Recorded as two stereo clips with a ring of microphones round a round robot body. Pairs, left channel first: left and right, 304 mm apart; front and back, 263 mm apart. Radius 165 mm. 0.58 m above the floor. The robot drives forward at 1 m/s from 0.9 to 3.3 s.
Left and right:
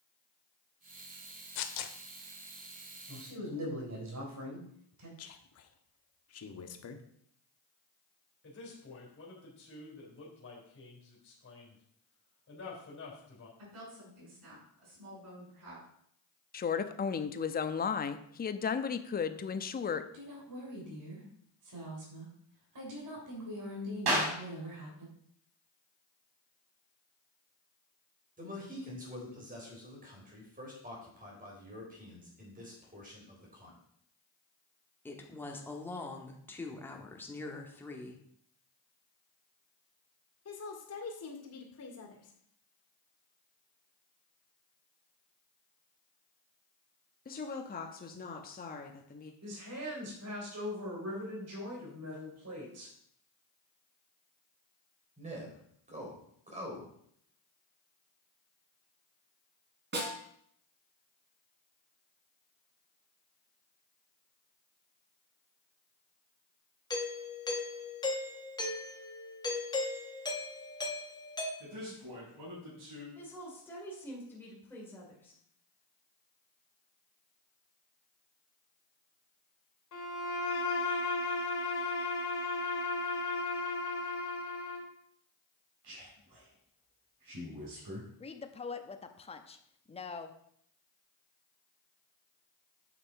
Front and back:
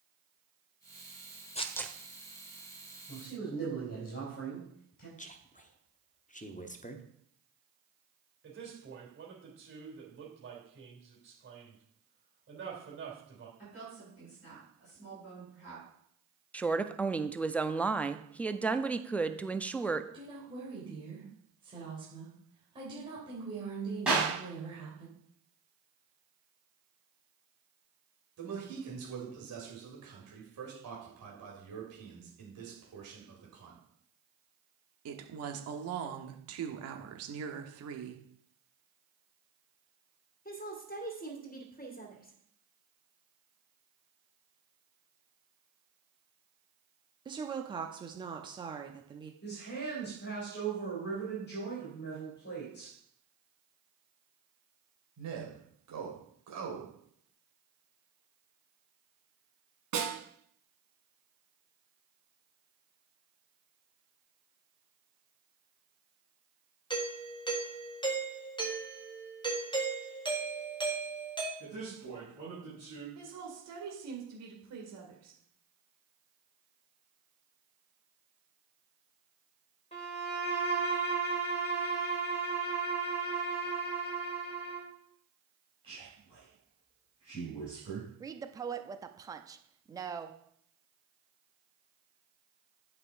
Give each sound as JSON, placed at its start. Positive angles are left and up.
{"t": 1.6, "sound": "tearing paper", "azimuth_deg": 70, "distance_m": 0.9}
{"t": 3.1, "sound": "a man speaking", "azimuth_deg": -55, "distance_m": 4.0}
{"t": 5.2, "sound": "a man speaking", "azimuth_deg": 60, "distance_m": 1.1}
{"t": 8.4, "sound": "a man speaking", "azimuth_deg": 140, "distance_m": 3.0}
{"t": 13.6, "sound": "a woman speaking", "azimuth_deg": -70, "distance_m": 5.0}
{"t": 16.5, "sound": "a woman speaking", "azimuth_deg": 80, "distance_m": 0.6}
{"t": 20.1, "sound": "a woman speaking", "azimuth_deg": -105, "distance_m": 3.0}
{"t": 24.1, "sound": "a clap", "azimuth_deg": -95, "distance_m": 3.0}
{"t": 28.4, "sound": "a man speaking", "azimuth_deg": -150, "distance_m": 3.5}
{"t": 35.0, "sound": "a woman speaking", "azimuth_deg": 170, "distance_m": 1.2}
{"t": 40.5, "sound": "a woman speaking", "azimuth_deg": 55, "distance_m": 1.9}
{"t": 47.2, "sound": "a woman speaking", "azimuth_deg": 120, "distance_m": 1.0}
{"t": 49.4, "sound": "a woman speaking", "azimuth_deg": -55, "distance_m": 3.5}
{"t": 55.2, "sound": "a man speaking", "azimuth_deg": -160, "distance_m": 3.0}
{"t": 59.9, "sound": "a snare drum", "azimuth_deg": -150, "distance_m": 1.9}
{"t": 66.9, "sound": "a doorbell", "azimuth_deg": 40, "distance_m": 1.7}
{"t": 71.6, "sound": "a man speaking", "azimuth_deg": -115, "distance_m": 4.5}
{"t": 73.2, "sound": "a woman speaking", "azimuth_deg": 175, "distance_m": 2.5}
{"t": 79.9, "sound": "a violin", "azimuth_deg": 65, "distance_m": 2.5}
{"t": 85.8, "sound": "a man speaking", "azimuth_deg": -105, "distance_m": 3.5}
{"t": 88.2, "sound": "a woman speaking", "azimuth_deg": 125, "distance_m": 0.8}